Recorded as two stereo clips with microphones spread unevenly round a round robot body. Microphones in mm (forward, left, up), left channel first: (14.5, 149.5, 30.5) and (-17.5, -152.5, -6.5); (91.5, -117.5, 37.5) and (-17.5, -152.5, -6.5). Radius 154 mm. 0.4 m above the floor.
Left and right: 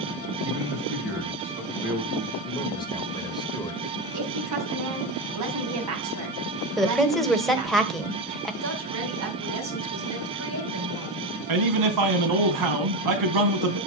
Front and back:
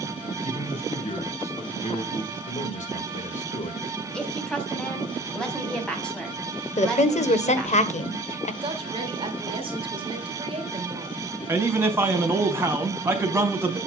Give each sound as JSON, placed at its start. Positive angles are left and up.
{"t": 0.4, "sound": "a man speaking", "azimuth_deg": -15, "distance_m": 3.0}
{"t": 2.5, "sound": "a man speaking", "azimuth_deg": 5, "distance_m": 2.0}
{"t": 4.1, "sound": "a woman speaking", "azimuth_deg": -75, "distance_m": 3.5}
{"t": 6.8, "sound": "a woman speaking", "azimuth_deg": -10, "distance_m": 1.5}
{"t": 8.6, "sound": "a woman speaking", "azimuth_deg": -130, "distance_m": 3.0}
{"t": 11.5, "sound": "a man speaking", "azimuth_deg": -100, "distance_m": 3.5}